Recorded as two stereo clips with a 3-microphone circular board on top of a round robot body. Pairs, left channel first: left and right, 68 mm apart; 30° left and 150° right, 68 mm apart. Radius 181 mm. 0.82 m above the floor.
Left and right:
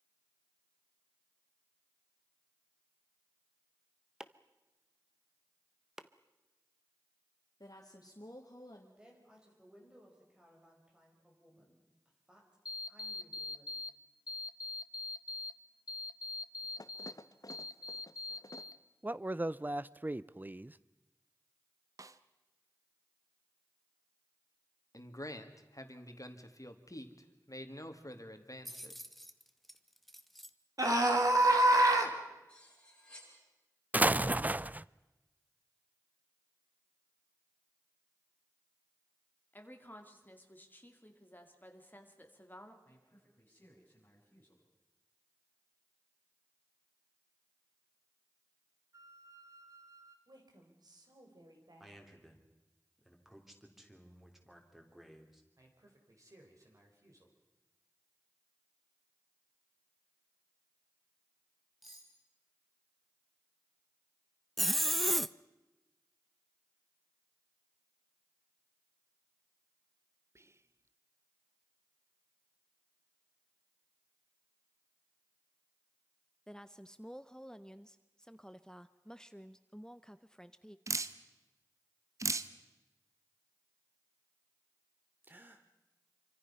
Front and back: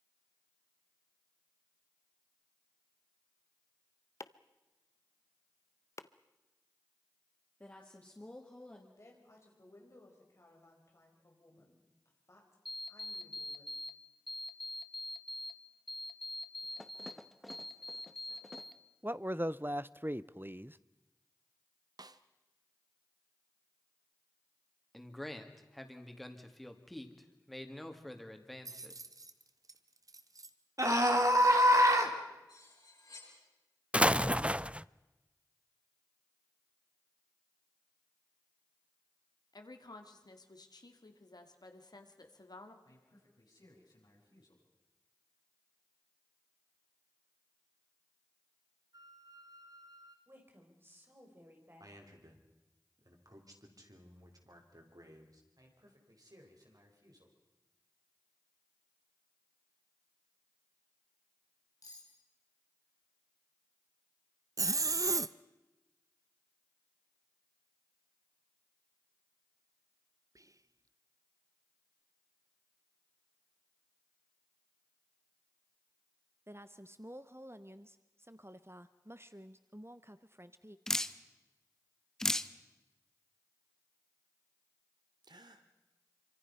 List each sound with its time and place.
4.2 s chopping: 10° right, 0.8 m
7.6 s a woman speaking: 95° left, 2 m
9.0 s a woman speaking: 15° right, 5 m
12.7 s an alarm clock: 120° left, 0.7 m
19.0 s a man speaking: 125° right, 0.7 m
22.0 s a snare drum: 130° right, 0.7 m
24.9 s a man speaking: 120° left, 2 m
28.6 s keys jangling: 175° left, 0.9 m
30.8 s a scream: 115° right, 3.5 m
32.5 s cutlery clinking: 15° left, 9.5 m
33.9 s an explosion: 105° right, 0.6 m
39.5 s a woman speaking: 25° left, 2.5 m
42.9 s a man speaking: 25° left, 7 m
48.9 s a flute: 130° right, 1.8 m
50.3 s a woman speaking: 95° right, 4 m
51.8 s a man speaking: 175° right, 3 m
55.6 s a man speaking: 125° right, 4.5 m
61.8 s cutlery clinking: 5° right, 4 m
64.6 s a zipper: 175° left, 0.5 m
70.3 s whispering: 130° right, 0.9 m
76.5 s a woman speaking: 170° left, 0.8 m
80.9 s dripping: 55° right, 0.9 m
85.2 s a gasp: 155° right, 1.0 m